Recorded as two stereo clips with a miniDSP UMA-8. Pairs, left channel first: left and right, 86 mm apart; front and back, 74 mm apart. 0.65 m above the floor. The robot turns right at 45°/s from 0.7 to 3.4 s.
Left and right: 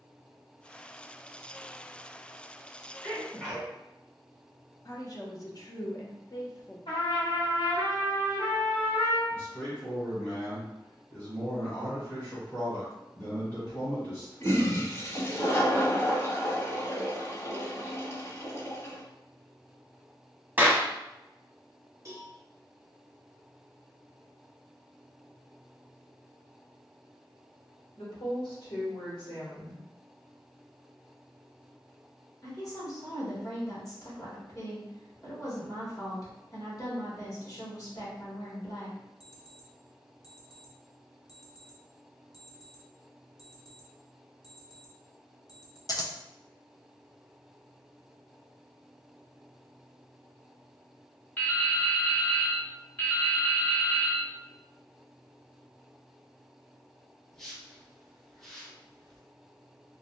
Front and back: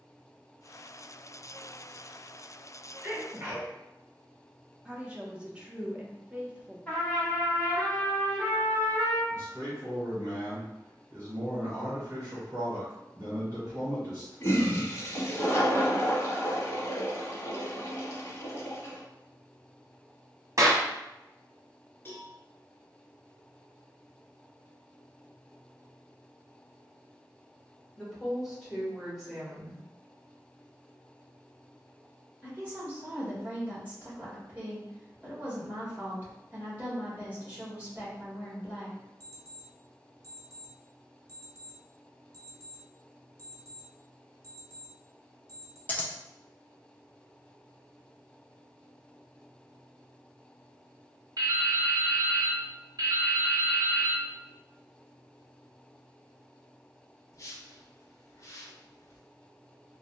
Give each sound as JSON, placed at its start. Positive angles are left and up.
{"t": 3.0, "sound": "a sneeze", "azimuth_deg": 130, "distance_m": 1.2}
{"t": 4.8, "sound": "a woman speaking", "azimuth_deg": 115, "distance_m": 0.7}
{"t": 6.9, "sound": "a trumpet", "azimuth_deg": 75, "distance_m": 1.6}
{"t": 9.3, "sound": "a man speaking", "azimuth_deg": 135, "distance_m": 2.0}
{"t": 14.4, "sound": "a toilet flushing", "azimuth_deg": 45, "distance_m": 0.8}
{"t": 20.6, "sound": "a clap", "azimuth_deg": -155, "distance_m": 0.9}
{"t": 22.1, "sound": "a cowbell", "azimuth_deg": -50, "distance_m": 0.9}
{"t": 28.0, "sound": "a woman speaking", "azimuth_deg": 90, "distance_m": 1.8}
{"t": 32.4, "sound": "a woman speaking", "azimuth_deg": 120, "distance_m": 1.7}
{"t": 39.2, "sound": "an alarm clock", "azimuth_deg": 130, "distance_m": 0.9}
{"t": 45.9, "sound": "scissors", "azimuth_deg": 60, "distance_m": 0.6}
{"t": 51.4, "sound": "dripping", "azimuth_deg": 150, "distance_m": 0.8}
{"t": 57.3, "sound": "a whoosh", "azimuth_deg": 5, "distance_m": 0.8}